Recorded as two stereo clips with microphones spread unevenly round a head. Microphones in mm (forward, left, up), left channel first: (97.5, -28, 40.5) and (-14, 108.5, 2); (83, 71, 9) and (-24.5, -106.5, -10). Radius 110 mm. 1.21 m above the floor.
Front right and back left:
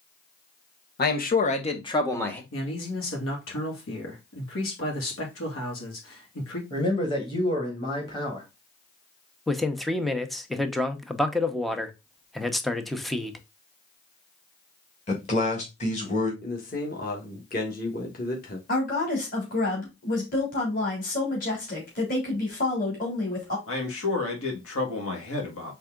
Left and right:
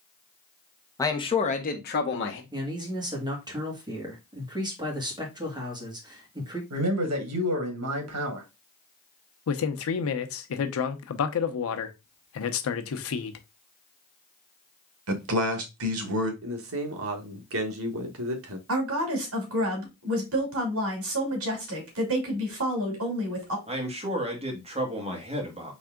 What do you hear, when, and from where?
1.0 s a man speaking: 20° right, 1.3 m; by 2.4 s 35° left, 1.5 m
2.5 s a man speaking: 50° right, 2.5 m
6.7 s a man speaking: 120° right, 1.7 m
9.5 s a man speaking: 40° left, 0.9 m
15.1 s a man speaking: 115° right, 1.6 m
16.4 s a man speaking: 105° right, 1.4 m
18.7 s a woman speaking: 105° right, 2.5 m
23.7 s a man speaking: 60° right, 1.9 m